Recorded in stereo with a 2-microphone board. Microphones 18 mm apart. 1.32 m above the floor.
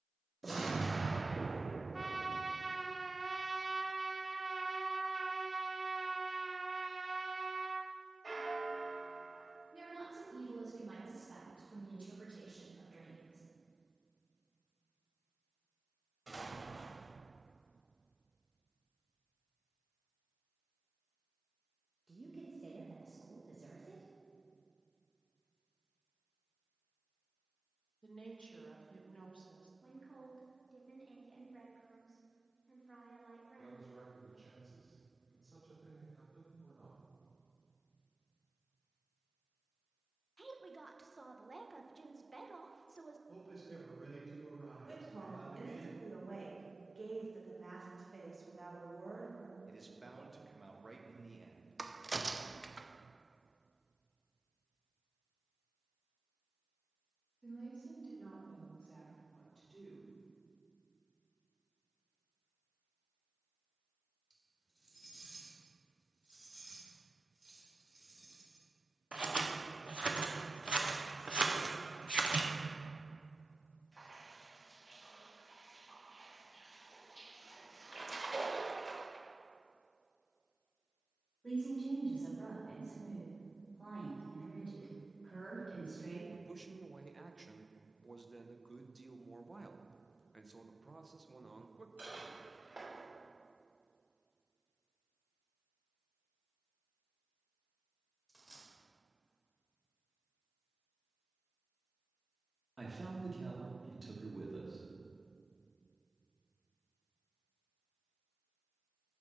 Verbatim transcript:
They're not as evil as we might suspect from the interpretation of dreams. Do you consider that the school deserves it? The nature of hypnosis. When cold, dip in ink and breadcrumbs and fry a light brown. Let us reckon the chances. Can such a thing happen or not? Ain't we got to saw the leg of Jim's bed off so as... Hope is ever ready to arise. Winthrop, instantly awake, gazed at the vast face without a word or... It is bound to come out right in the end. Finlayson did not know exactly what to do. Pleasing changes of rough and smooth, pliant and rigid, curved and straight. The pushing away action was then a good deal more violent, and so the process went on quickly. I found the cow and took her with us.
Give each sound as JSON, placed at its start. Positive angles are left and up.
{"t": 0.4, "sound": "an explosion", "side_deg": 0, "distance_m": 1.9}
{"t": 1.9, "sound": "a trumpet", "side_deg": -15, "distance_m": 0.5}
{"t": 8.2, "sound": "a bell", "side_deg": 35, "distance_m": 1.6}
{"t": 9.7, "sound": "a woman speaking", "side_deg": -75, "distance_m": 1.7}
{"t": 16.3, "sound": "an explosion", "side_deg": -15, "distance_m": 1.7}
{"t": 22.1, "sound": "a woman speaking", "side_deg": -40, "distance_m": 1.0}
{"t": 28.0, "sound": "a woman speaking", "side_deg": 80, "distance_m": 1.3}
{"t": 29.8, "sound": "a woman speaking", "side_deg": 50, "distance_m": 2.0}
{"t": 33.6, "sound": "a man speaking", "side_deg": -20, "distance_m": 2.0}
{"t": 40.4, "sound": "a woman speaking", "side_deg": 45, "distance_m": 0.7}
{"t": 43.3, "sound": "a man speaking", "side_deg": 60, "distance_m": 3.0}
{"t": 44.9, "sound": "a woman speaking", "side_deg": -20, "distance_m": 1.9}
{"t": 49.7, "sound": "a man speaking", "side_deg": -20, "distance_m": 1.1}
{"t": 51.8, "sound": "a crack", "side_deg": 5, "distance_m": 0.6}
{"t": 57.4, "sound": "a woman speaking", "side_deg": 75, "distance_m": 2.5}
{"t": 64.3, "sound": "cutlery clinking", "side_deg": -50, "distance_m": 1.8}
{"t": 69.1, "sound": "scissors", "side_deg": -60, "distance_m": 0.7}
{"t": 73.9, "sound": "dripping", "side_deg": -45, "distance_m": 1.4}
{"t": 77.9, "sound": "a splash", "side_deg": -45, "distance_m": 1.3}
{"t": 81.4, "sound": "a woman speaking", "side_deg": 70, "distance_m": 2.5}
{"t": 86.3, "sound": "a man speaking", "side_deg": 45, "distance_m": 0.6}
{"t": 92.0, "sound": "dishes clattering", "side_deg": -70, "distance_m": 3.0}
{"t": 98.3, "sound": "a dropped coin", "side_deg": -25, "distance_m": 1.5}
{"t": 102.8, "sound": "a man speaking", "side_deg": -25, "distance_m": 1.1}